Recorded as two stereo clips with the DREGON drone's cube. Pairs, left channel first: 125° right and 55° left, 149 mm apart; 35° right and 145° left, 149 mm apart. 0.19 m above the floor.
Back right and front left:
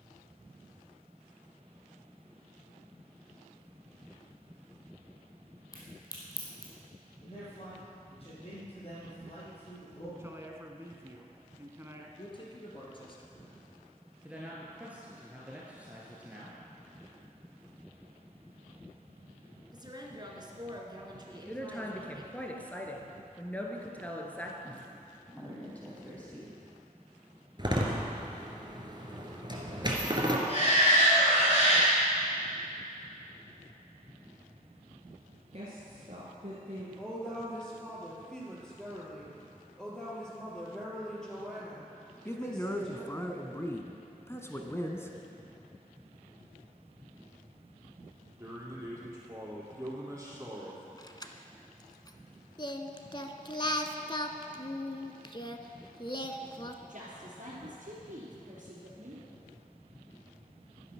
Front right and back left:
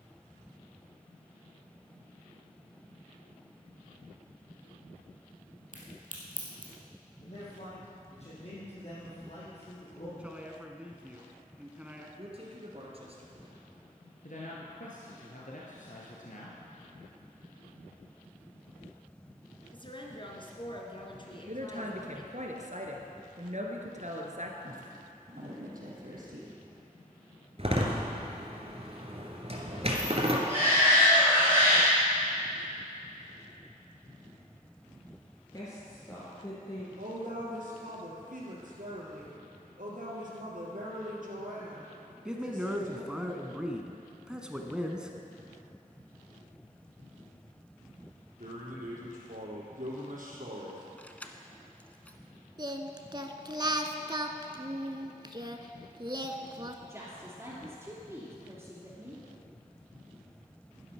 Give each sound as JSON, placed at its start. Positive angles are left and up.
{"t": 5.7, "sound": "a crack", "azimuth_deg": -60, "distance_m": 3.0}
{"t": 7.2, "sound": "a man speaking", "azimuth_deg": -75, "distance_m": 5.0}
{"t": 10.2, "sound": "a man speaking", "azimuth_deg": 80, "distance_m": 1.1}
{"t": 12.2, "sound": "a man speaking", "azimuth_deg": -175, "distance_m": 2.5}
{"t": 14.2, "sound": "a man speaking", "azimuth_deg": -25, "distance_m": 2.0}
{"t": 19.7, "sound": "a woman speaking", "azimuth_deg": 5, "distance_m": 2.0}
{"t": 21.5, "sound": "a woman speaking", "azimuth_deg": 155, "distance_m": 1.9}
{"t": 24.6, "sound": "a woman speaking", "azimuth_deg": 155, "distance_m": 4.5}
{"t": 27.6, "sound": "a door slam", "azimuth_deg": 110, "distance_m": 1.9}
{"t": 30.5, "sound": "a shout", "azimuth_deg": -80, "distance_m": 3.0}
{"t": 35.5, "sound": "a woman speaking", "azimuth_deg": 25, "distance_m": 2.5}
{"t": 37.0, "sound": "a woman speaking", "azimuth_deg": 150, "distance_m": 4.0}
{"t": 42.2, "sound": "a man speaking", "azimuth_deg": -140, "distance_m": 1.0}
{"t": 48.3, "sound": "a man speaking", "azimuth_deg": 125, "distance_m": 4.0}
{"t": 51.0, "sound": "keys jangling", "azimuth_deg": -105, "distance_m": 0.7}
{"t": 52.6, "sound": "singing", "azimuth_deg": -165, "distance_m": 0.7}
{"t": 56.9, "sound": "a woman speaking", "azimuth_deg": 75, "distance_m": 3.0}